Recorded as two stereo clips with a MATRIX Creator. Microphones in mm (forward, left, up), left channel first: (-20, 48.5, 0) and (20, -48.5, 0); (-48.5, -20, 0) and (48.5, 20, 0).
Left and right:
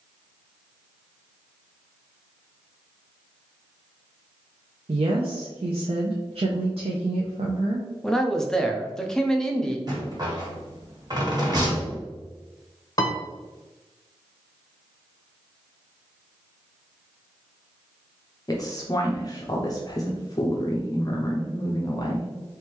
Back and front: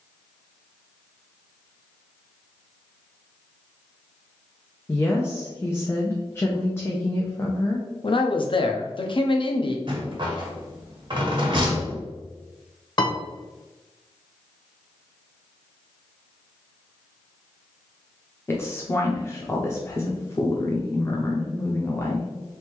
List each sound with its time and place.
4.9 s a woman speaking: 90° right, 0.7 m
8.0 s a man speaking: 165° right, 0.6 m
9.9 s a rattle: 20° right, 1.2 m
13.0 s a piano: 160° left, 1.1 m
18.5 s a woman speaking: 150° left, 0.6 m